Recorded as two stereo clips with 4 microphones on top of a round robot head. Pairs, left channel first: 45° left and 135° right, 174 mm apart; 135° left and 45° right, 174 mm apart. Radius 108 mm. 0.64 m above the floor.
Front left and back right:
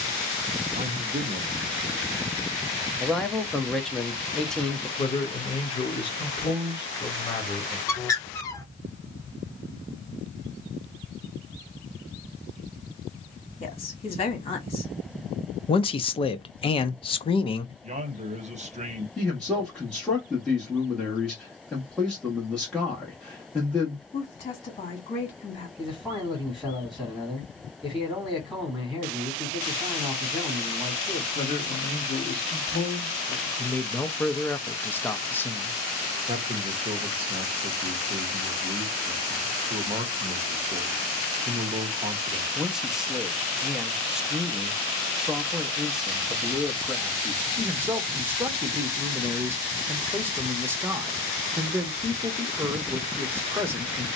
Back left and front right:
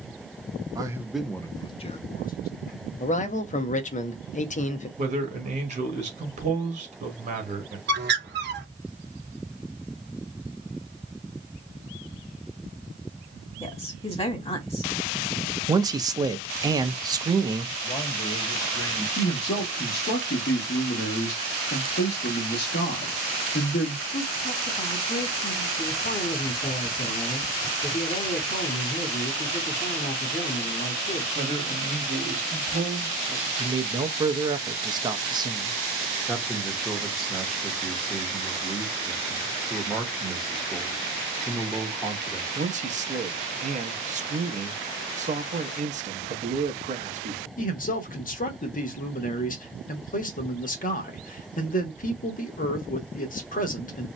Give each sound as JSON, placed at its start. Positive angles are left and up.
{"t": 0.8, "sound": "a man speaking", "azimuth_deg": -105, "distance_m": 0.7}
{"t": 3.0, "sound": "a man speaking", "azimuth_deg": 130, "distance_m": 0.6}
{"t": 5.0, "sound": "a man speaking", "azimuth_deg": -10, "distance_m": 1.5}
{"t": 7.9, "sound": "a bird", "azimuth_deg": -30, "distance_m": 0.9}
{"t": 13.6, "sound": "a woman speaking", "azimuth_deg": 85, "distance_m": 1.8}
{"t": 15.7, "sound": "a man speaking", "azimuth_deg": 10, "distance_m": 0.6}
{"t": 17.8, "sound": "a man speaking", "azimuth_deg": -165, "distance_m": 1.0}
{"t": 19.2, "sound": "a man speaking", "azimuth_deg": 130, "distance_m": 1.1}
{"t": 24.1, "sound": "a woman speaking", "azimuth_deg": 90, "distance_m": 1.8}
{"t": 25.8, "sound": "a man speaking", "azimuth_deg": 140, "distance_m": 1.7}
{"t": 31.4, "sound": "a man speaking", "azimuth_deg": -10, "distance_m": 1.2}
{"t": 33.6, "sound": "a man speaking", "azimuth_deg": -20, "distance_m": 0.6}
{"t": 36.2, "sound": "a man speaking", "azimuth_deg": -130, "distance_m": 0.8}
{"t": 42.5, "sound": "a man speaking", "azimuth_deg": -50, "distance_m": 0.7}
{"t": 47.6, "sound": "a man speaking", "azimuth_deg": 150, "distance_m": 1.0}